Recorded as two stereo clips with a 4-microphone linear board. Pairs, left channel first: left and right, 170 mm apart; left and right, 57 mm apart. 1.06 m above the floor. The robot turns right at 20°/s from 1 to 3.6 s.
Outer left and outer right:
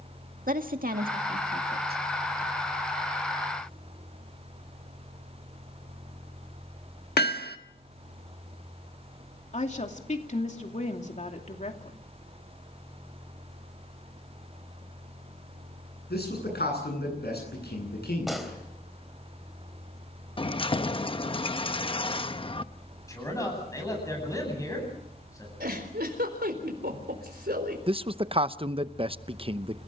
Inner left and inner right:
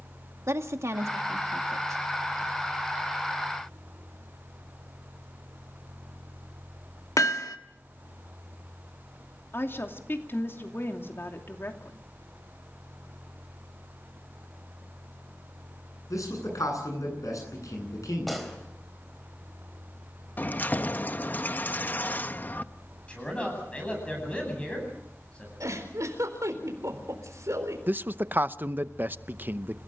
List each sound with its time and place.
0.5 s a woman speaking: 60° right (ahead or behind), 1.9 m; by 2.0 s 75° right (ahead or behind), 1.9 m
7.2 s hammering: 85° left, 1.4 m
9.5 s a woman speaking: 45° left (ahead or behind), 2.5 m
16.1 s a man speaking: 85° left, 10 m
18.3 s a gunshot: centre (ahead or behind), 3.5 m
20.4 s keys jangling: 35° left (ahead or behind), 0.7 m
23.1 s a man speaking: 20° left (ahead or behind), 9.5 m
25.6 s a giggle: 75° right (ahead or behind), 4 m
27.9 s a man speaking: 35° right (ahead or behind), 0.8 m